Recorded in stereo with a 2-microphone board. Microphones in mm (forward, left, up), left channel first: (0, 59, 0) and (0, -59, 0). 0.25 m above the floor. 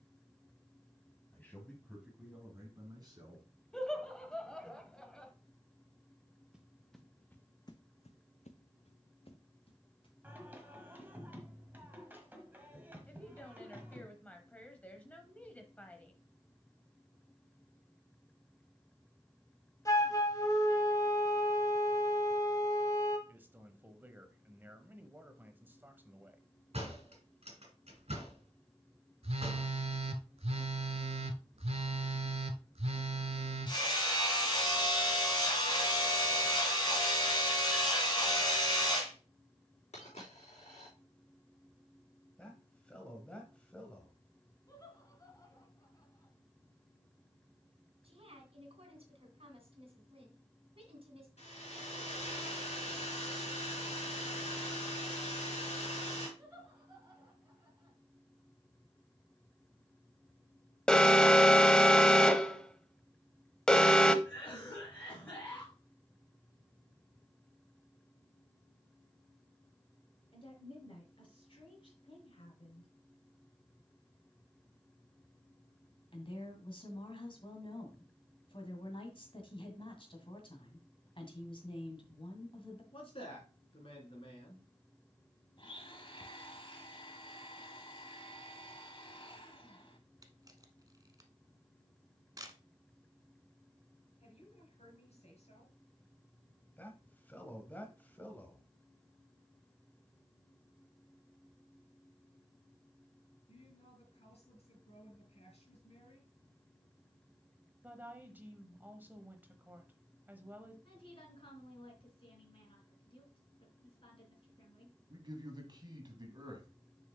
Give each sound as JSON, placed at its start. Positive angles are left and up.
{"t": 1.3, "sound": "a man speaking", "side_deg": 20, "distance_m": 1.3}
{"t": 3.7, "sound": "laughter", "side_deg": 5, "distance_m": 1.1}
{"t": 6.5, "sound": "footsteps", "side_deg": -5, "distance_m": 1.4}
{"t": 10.2, "sound": "singing", "side_deg": -15, "distance_m": 1.4}
{"t": 13.1, "sound": "a woman speaking", "side_deg": 10, "distance_m": 1.0}
{"t": 19.9, "sound": "a flute", "side_deg": 30, "distance_m": 1.2}
{"t": 23.3, "sound": "a man speaking", "side_deg": -15, "distance_m": 0.9}
{"t": 26.7, "sound": "a door slam", "side_deg": -60, "distance_m": 2.5}
{"t": 29.2, "sound": "a phone buzzing", "side_deg": -60, "distance_m": 0.7}
{"t": 33.7, "sound": "hammering", "side_deg": 40, "distance_m": 2.5}
{"t": 39.9, "sound": "a dropped coin", "side_deg": 70, "distance_m": 4.0}
{"t": 42.4, "sound": "a man speaking", "side_deg": 10, "distance_m": 1.3}
{"t": 44.7, "sound": "laughter", "side_deg": 30, "distance_m": 2.5}
{"t": 48.0, "sound": "a woman speaking", "side_deg": -55, "distance_m": 2.5}
{"t": 51.4, "sound": "a hair dryer", "side_deg": 65, "distance_m": 4.0}
{"t": 56.4, "sound": "laughter", "side_deg": -20, "distance_m": 2.5}
{"t": 60.9, "sound": "an alarm", "side_deg": 5, "distance_m": 0.6}
{"t": 64.2, "sound": "a cough", "side_deg": 15, "distance_m": 3.5}
{"t": 70.3, "sound": "a woman speaking", "side_deg": 50, "distance_m": 3.5}
{"t": 76.1, "sound": "a woman speaking", "side_deg": 45, "distance_m": 1.9}
{"t": 82.9, "sound": "a man speaking", "side_deg": 50, "distance_m": 3.5}
{"t": 85.6, "sound": "a blender", "side_deg": 45, "distance_m": 1.0}
{"t": 90.2, "sound": "a camera shutter", "side_deg": -35, "distance_m": 0.9}
{"t": 94.2, "sound": "a woman speaking", "side_deg": 65, "distance_m": 4.5}
{"t": 96.8, "sound": "a man speaking", "side_deg": 15, "distance_m": 1.4}
{"t": 103.5, "sound": "a woman speaking", "side_deg": 60, "distance_m": 4.5}
{"t": 107.8, "sound": "a woman speaking", "side_deg": -15, "distance_m": 0.9}
{"t": 110.8, "sound": "a woman speaking", "side_deg": 50, "distance_m": 3.5}
{"t": 115.1, "sound": "a man speaking", "side_deg": -40, "distance_m": 1.9}